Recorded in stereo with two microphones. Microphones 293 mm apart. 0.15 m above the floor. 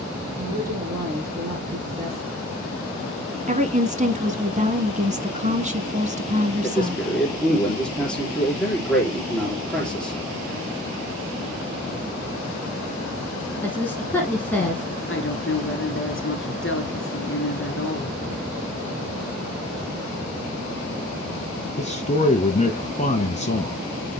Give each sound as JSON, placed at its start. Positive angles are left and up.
{"t": 0.4, "sound": "a woman speaking", "side_deg": -30, "distance_m": 3.5}
{"t": 3.5, "sound": "a woman speaking", "side_deg": -25, "distance_m": 1.3}
{"t": 6.6, "sound": "a man speaking", "side_deg": 5, "distance_m": 4.0}
{"t": 13.6, "sound": "a woman speaking", "side_deg": 5, "distance_m": 1.4}
{"t": 15.1, "sound": "a woman speaking", "side_deg": 45, "distance_m": 1.8}
{"t": 21.8, "sound": "a man speaking", "side_deg": 25, "distance_m": 1.0}